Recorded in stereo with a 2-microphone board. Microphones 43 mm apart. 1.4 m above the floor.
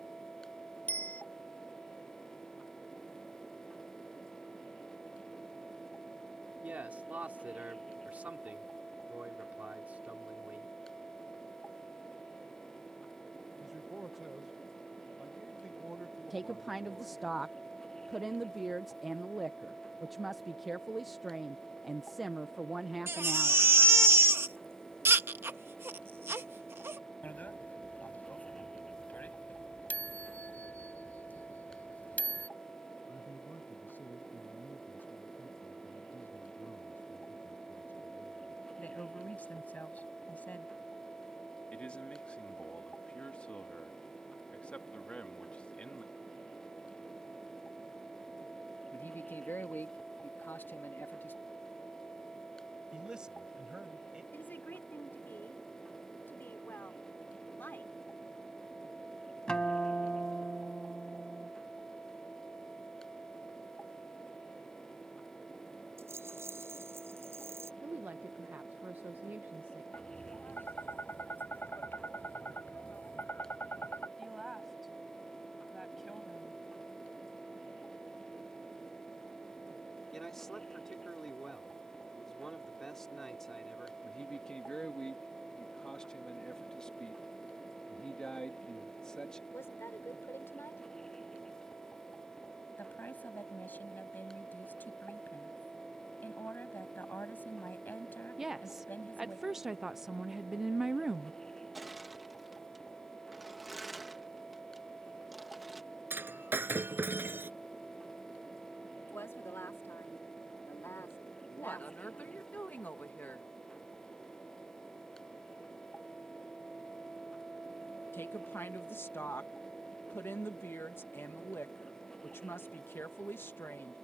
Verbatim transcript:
Yes, lost it, or, or something, Roy replied stumblingly. His report says, I gave the order to take a pint of the stock, put in the beards and the liquor, which must be carefully strained, and simmer for one half an hour. They overreached themselves, he said. It is a mixing bowl of pure silver, except the rim, which is inlet. When he became very weak, it cost him an effort to... He listened and heard it. It is a great thing to be, to be, well, like. Really like it, perhaps, for association's sake. He laughed. That killed him. Yet I slept particularly well. It was one of the best nights I'd ever... When he became very weak, it cost him an effort to speak. And he died in such... Wasn't that a good pudding tonight? The price of admission had been reduced to three pence, in order that the artisan might enter... Yes. And his At way. First I thought someone had been in my room. Was for the last time. The last. What last on earth are you doing over here? Take a pint of the stock, put in the beards and the liquor, which must be carefully strained,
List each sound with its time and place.
0.9 s a bicycle bell: 40° left (ahead or behind)
6.6 s a man speaking: 40° right (ahead or behind)
13.6 s a man speaking: 5° right (ahead or behind)
16.3 s a woman speaking: 5° right (ahead or behind)
23.1 s a baby crying: 75° right (ahead or behind)
27.2 s a bicycle bell: 45° left (ahead or behind)
33.1 s a man speaking: 50° left (ahead or behind)
38.8 s a woman speaking: 40° left (ahead or behind)
41.7 s a man speaking: 30° left (ahead or behind)
48.9 s a man speaking: 60° left (ahead or behind)
52.9 s a man speaking: 15° right (ahead or behind)
54.3 s a woman speaking: 45° left (ahead or behind)
59.5 s a guitar: 20° left (ahead or behind)
66.0 s a rattle: 80° right
67.8 s a woman speaking: 55° right (ahead or behind)
69.9 s tapping: 55° left (ahead or behind)
74.2 s a woman speaking: 5° left (ahead or behind)
80.1 s a man speaking: 5° left (ahead or behind)
84.0 s a man speaking: 15° left (ahead or behind)
89.5 s a woman speaking: 65° left (ahead or behind)
92.8 s a woman speaking: 50° left (ahead or behind)
98.4 s a woman speaking: 10° right (ahead or behind)
101.8 s crushing: centre (ahead or behind)
106.1 s breaking glass: 60° right (ahead or behind)
109.0 s a woman speaking: 80° left
111.5 s a woman speaking: 45° left (ahead or behind)
118.1 s a woman speaking: 60° left (ahead or behind)